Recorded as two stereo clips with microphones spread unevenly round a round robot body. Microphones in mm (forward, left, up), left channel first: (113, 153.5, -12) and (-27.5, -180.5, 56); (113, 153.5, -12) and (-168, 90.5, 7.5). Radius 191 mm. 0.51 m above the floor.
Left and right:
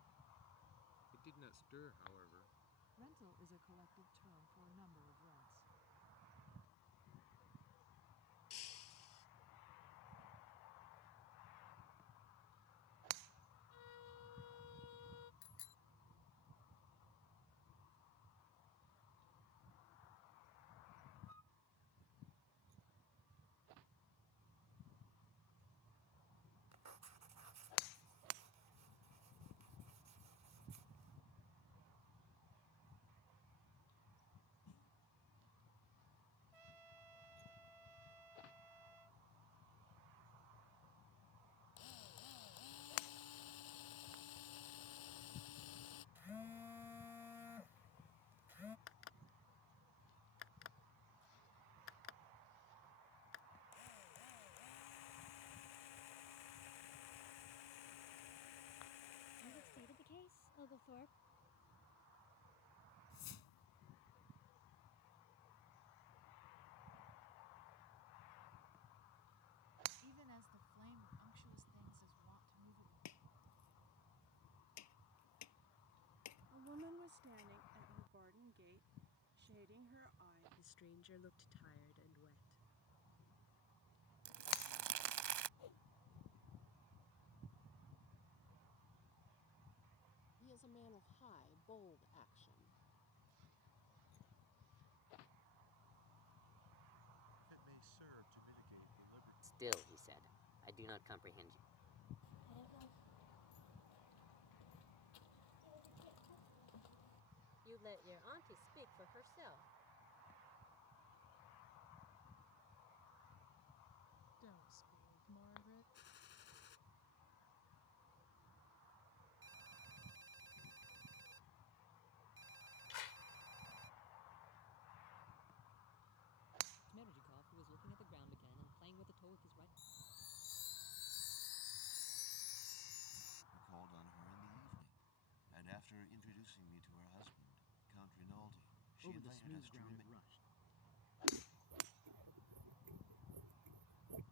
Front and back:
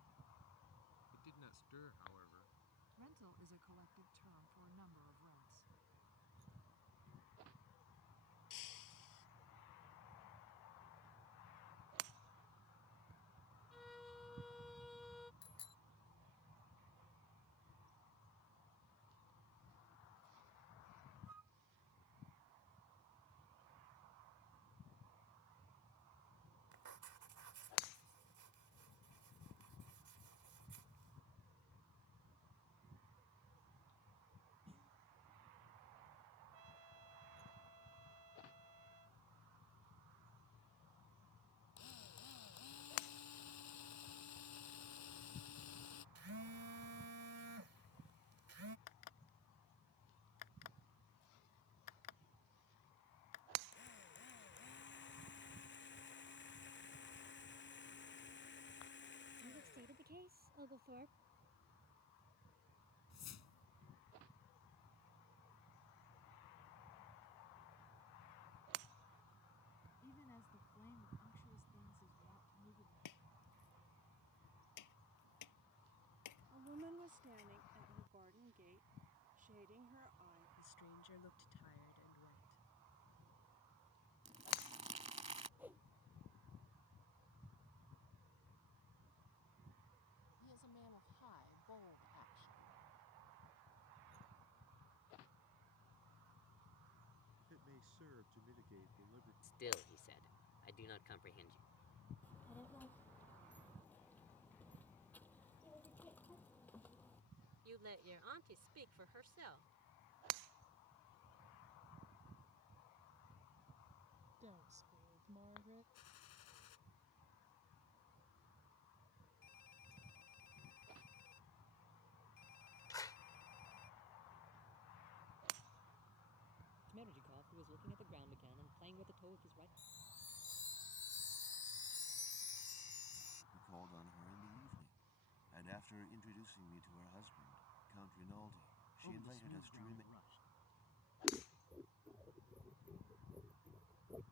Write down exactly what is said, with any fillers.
It did not stir, however. Rental is a collective term for a number of rents. Stated the case, Oglethorpe. Even as the flame of unctuous things is wont to move away. A woman was standing at her garden gate, shading her eye. The stranger looked tired and wet. He is a man of high, bold action. It may serve to mitigate the liberty. Still, he said, I do not comprehend you. I don't know. You let your auntie speak for herself. Don't scold, Margaret. Menergikov, who was looking at the ground again and playing with the toe of his right. I called on her in the evening, and after introducing me to her husband, Count Rinaldi, she Over invited us to remain.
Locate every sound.
1.1 s a man speaking: 5° left
3.0 s a woman speaking: 170° left
8.5 s breaking glass: 15° left
13.7 s a violin: 105° left
15.4 s a bicycle bell: 45° left
21.3 s a flute: 170° right
26.7 s writing: 165° right
34.7 s a snare drum: 125° left
36.5 s a trumpet: 125° right
41.8 s a drill: 35° left
46.1 s a phone buzzing: 160° left
48.9 s an alarm clock: 10° left
53.7 s a drill: 65° left
59.4 s a woman speaking: 135° left
63.1 s a whoosh: 40° left
70.0 s a woman speaking: 70° right
73.0 s chopping: 20° left
76.5 s a woman speaking: 155° right
80.6 s a woman speaking: 10° left
84.2 s crumpling: 90° right
85.6 s a whoosh: 110° left
90.4 s a woman speaking: 5° right
97.4 s a man speaking: 105° right
99.4 s a man speaking: 25° right
102.2 s a child speaking: 95° left
107.7 s a woman speaking: 160° left
114.4 s a woman speaking: 125° left
115.9 s a gunshot: 5° left
119.4 s a ringtone: 55° right
122.9 s a clap: 90° left
126.9 s a man speaking: 125° left
129.8 s a chime: 80° left
133.5 s a man speaking: 95° left
139.0 s a man speaking: 10° left
141.2 s scissors: 80° right